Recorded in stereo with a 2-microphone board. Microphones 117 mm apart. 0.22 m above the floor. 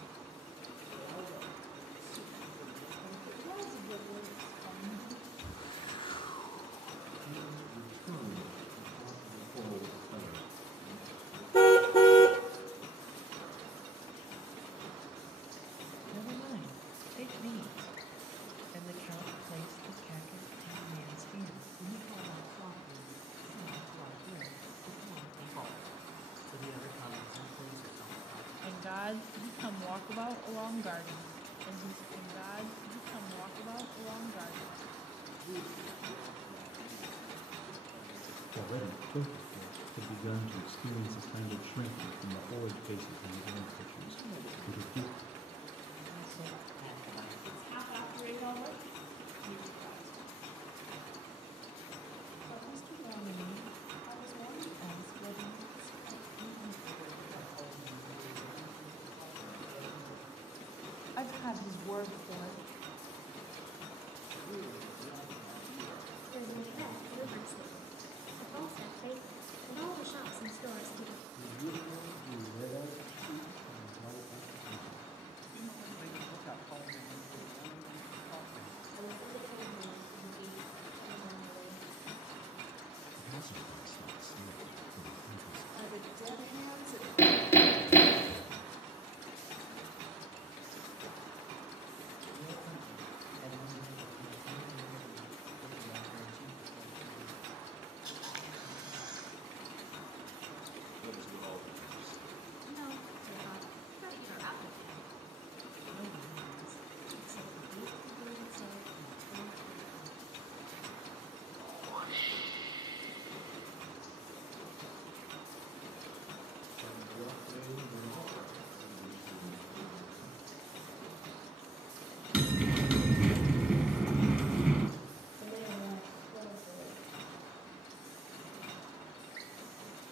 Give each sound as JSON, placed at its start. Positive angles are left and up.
{"t": 1.0, "sound": "a man speaking", "side_deg": -50, "distance_m": 3.5}
{"t": 3.0, "sound": "a woman speaking", "side_deg": -70, "distance_m": 3.5}
{"t": 5.4, "sound": "a whoosh", "side_deg": 45, "distance_m": 0.6}
{"t": 7.1, "sound": "a man speaking", "side_deg": -40, "distance_m": 2.5}
{"t": 11.5, "sound": "a car horn", "side_deg": 30, "distance_m": 2.0}
{"t": 16.1, "sound": "a woman speaking", "side_deg": 0, "distance_m": 3.0}
{"t": 21.8, "sound": "a man speaking", "side_deg": -45, "distance_m": 1.8}
{"t": 25.4, "sound": "a man speaking", "side_deg": -20, "distance_m": 1.8}
{"t": 28.6, "sound": "a woman speaking", "side_deg": -10, "distance_m": 1.0}
{"t": 32.1, "sound": "a woman speaking", "side_deg": 0, "distance_m": 1.0}
{"t": 35.2, "sound": "a man speaking", "side_deg": -65, "distance_m": 4.5}
{"t": 38.5, "sound": "a man speaking", "side_deg": 55, "distance_m": 1.8}
{"t": 44.0, "sound": "a man speaking", "side_deg": -65, "distance_m": 4.0}
{"t": 47.4, "sound": "a woman speaking", "side_deg": -75, "distance_m": 3.5}
{"t": 52.5, "sound": "a woman speaking", "side_deg": 40, "distance_m": 1.9}
{"t": 56.3, "sound": "a man speaking", "side_deg": -75, "distance_m": 8.0}
{"t": 61.2, "sound": "a woman speaking", "side_deg": 30, "distance_m": 1.0}
{"t": 64.3, "sound": "a man speaking", "side_deg": -20, "distance_m": 3.0}
{"t": 66.3, "sound": "a woman speaking", "side_deg": -25, "distance_m": 3.0}
{"t": 71.4, "sound": "a man speaking", "side_deg": 20, "distance_m": 1.5}
{"t": 75.4, "sound": "a man speaking", "side_deg": 20, "distance_m": 1.0}
{"t": 78.9, "sound": "a woman speaking", "side_deg": -30, "distance_m": 6.5}
{"t": 83.2, "sound": "a man speaking", "side_deg": 40, "distance_m": 1.4}
{"t": 85.8, "sound": "a woman speaking", "side_deg": -35, "distance_m": 1.8}
{"t": 87.2, "sound": "hammering", "side_deg": 20, "distance_m": 2.5}
{"t": 92.3, "sound": "a man speaking", "side_deg": 0, "distance_m": 3.5}
{"t": 98.0, "sound": "a camera shutter", "side_deg": -35, "distance_m": 3.5}
{"t": 101.0, "sound": "a man speaking", "side_deg": -55, "distance_m": 1.8}
{"t": 102.7, "sound": "a woman speaking", "side_deg": -25, "distance_m": 2.5}
{"t": 105.9, "sound": "a woman speaking", "side_deg": -20, "distance_m": 2.5}
{"t": 111.6, "sound": "a whoosh", "side_deg": -40, "distance_m": 0.7}
{"t": 116.8, "sound": "a man speaking", "side_deg": -60, "distance_m": 7.0}
{"t": 122.3, "sound": "a bell", "side_deg": -15, "distance_m": 1.6}
{"t": 125.4, "sound": "a woman speaking", "side_deg": -35, "distance_m": 7.5}